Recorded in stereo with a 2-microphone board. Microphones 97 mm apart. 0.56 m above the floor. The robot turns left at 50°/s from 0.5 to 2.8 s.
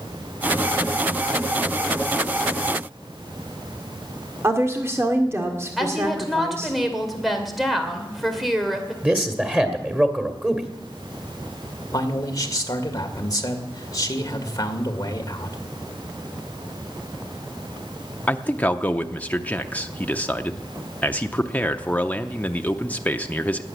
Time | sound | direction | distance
4.4 | a woman speaking | 30° right (ahead or behind) | 1.8 m
5.8 | a woman speaking | centre (ahead or behind) | 2.5 m
9.0 | a man speaking | 15° right (ahead or behind) | 1.7 m
11.9 | a man speaking | 40° left (ahead or behind) | 1.9 m
18.3 | a man speaking | 15° left (ahead or behind) | 0.7 m